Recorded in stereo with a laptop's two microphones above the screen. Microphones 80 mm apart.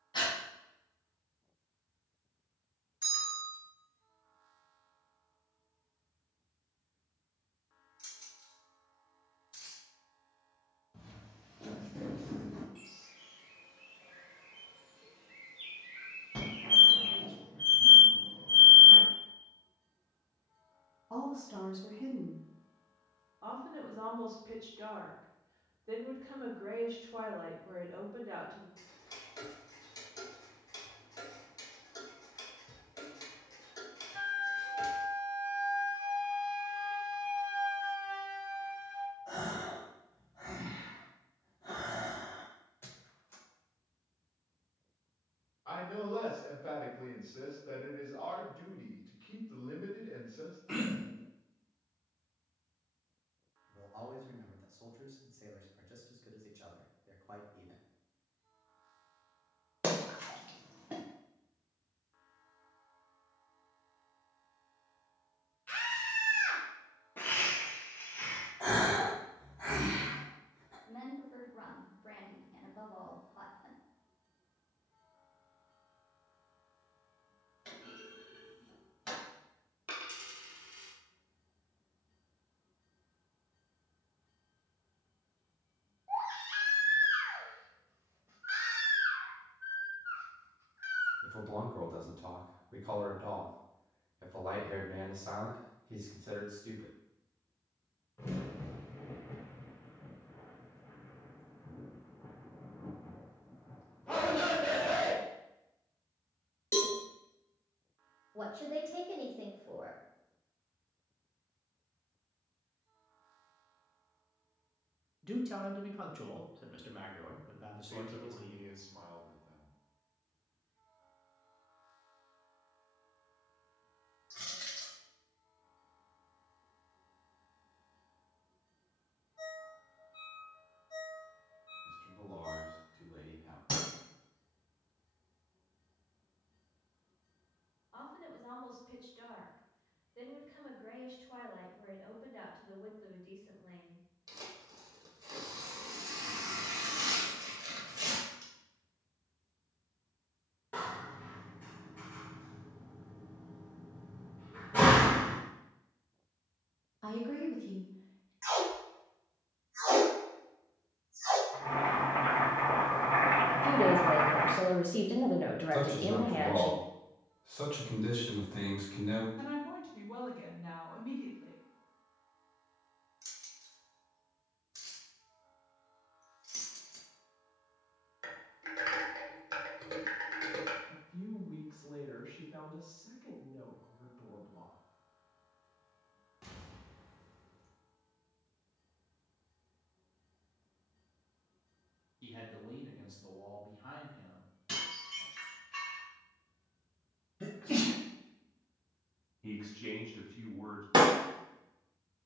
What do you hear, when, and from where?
0.1 s breathing: 70° left (ahead or behind), 0.9 m
3.0 s a bell: 65° left (ahead or behind), 1.9 m
8.0 s keys jangling: 85° left, 1.5 m
10.9 s footsteps: 10° left (ahead or behind), 1.7 m; by 12.7 s 10° right (ahead or behind), 0.9 m
12.8 s a bird: centre (ahead or behind), 0.6 m
16.4 s a fire alarm: 15° left (ahead or behind), 1.5 m
21.1 s a woman speaking: 5° right (ahead or behind), 1.0 m
23.4 s a woman speaking: 45° right (ahead or behind), 1.0 m
28.8 s ticking: 50° left (ahead or behind), 0.5 m
34.1 s a flute: 15° right (ahead or behind), 0.5 m
39.3 s a gasp: 55° left (ahead or behind), 1.5 m
42.8 s a squeak: 30° left (ahead or behind), 0.9 m
45.6 s a man speaking: 65° left (ahead or behind), 1.8 m
50.7 s throat clearing: centre (ahead or behind), 0.8 m
53.7 s a man speaking: 35° right (ahead or behind), 0.9 m
59.8 s a splash: 20° right (ahead or behind), 0.7 m
65.7 s a scream: 25° left (ahead or behind), 0.9 m
67.2 s laughter: 25° left (ahead or behind), 0.5 m
68.6 s a gasp: 25° left (ahead or behind), 1.4 m
70.9 s a woman speaking: 80° left, 1.5 m
77.7 s a clunk: 10° left (ahead or behind), 1.3 m
79.9 s a dropped coin: 25° right (ahead or behind), 1.1 m
86.1 s a baby crying: 30° right (ahead or behind), 0.6 m
91.2 s a man speaking: 50° right (ahead or behind), 1.2 m
98.2 s a crack: 35° left (ahead or behind), 0.8 m
104.1 s a shout: 15° left (ahead or behind), 1.4 m
106.7 s a cowbell: 30° left (ahead or behind), 0.8 m
108.3 s a woman speaking: 30° right (ahead or behind), 1.1 m
115.2 s a man speaking: 5° right (ahead or behind), 0.8 m
117.9 s a man speaking: 40° right (ahead or behind), 0.9 m
124.3 s crushing: 25° left (ahead or behind), 1.1 m
129.4 s a ringtone: 60° left (ahead or behind), 0.7 m
131.8 s a man speaking: 65° left (ahead or behind), 1.8 m
133.7 s breaking glass: 75° left (ahead or behind), 1.9 m
137.9 s a woman speaking: 70° left (ahead or behind), 1.7 m
144.3 s tearing paper: 55° right (ahead or behind), 0.6 m
148.4 s scissors: 45° right (ahead or behind), 1.4 m
150.7 s a door slam: 25° left (ahead or behind), 0.9 m
157.0 s a woman speaking: 55° left (ahead or behind), 1.3 m
158.4 s tape being pulled: 30° right (ahead or behind), 0.5 m
161.5 s boiling: 60° left (ahead or behind), 0.9 m
163.5 s a woman speaking: 25° left (ahead or behind), 0.7 m
165.7 s a man speaking: 15° left (ahead or behind), 1.8 m
169.4 s a woman speaking: 80° left, 1.4 m
173.2 s keys jangling: 45° right (ahead or behind), 1.0 m
178.2 s typing on a keyboard: 55° right (ahead or behind), 0.6 m
180.9 s a woman speaking: 60° left (ahead or behind), 1.3 m
186.4 s an explosion: 5° right (ahead or behind), 0.7 m
192.2 s a man speaking: 60° left (ahead or behind), 1.2 m
194.7 s dishes clattering: 10° left (ahead or behind), 1.3 m
197.4 s a sneeze: 15° left (ahead or behind), 0.6 m
199.4 s a man speaking: 25° left (ahead or behind), 1.2 m
200.9 s breaking glass: 75° right (ahead or behind), 0.6 m